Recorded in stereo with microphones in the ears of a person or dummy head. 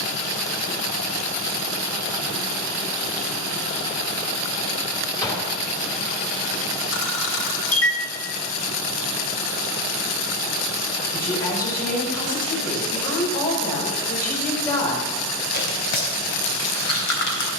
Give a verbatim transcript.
Did you ascertain positively beyond all doubt that she did die?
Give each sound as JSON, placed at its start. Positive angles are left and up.
{"t": 5.2, "sound": "a gunshot", "side_deg": 20, "distance_m": 2.5}
{"t": 6.9, "sound": "a camera shutter", "side_deg": 65, "distance_m": 1.6}
{"t": 11.1, "sound": "a woman speaking", "side_deg": 20, "distance_m": 6.5}
{"t": 15.5, "sound": "tearing paper", "side_deg": 80, "distance_m": 3.5}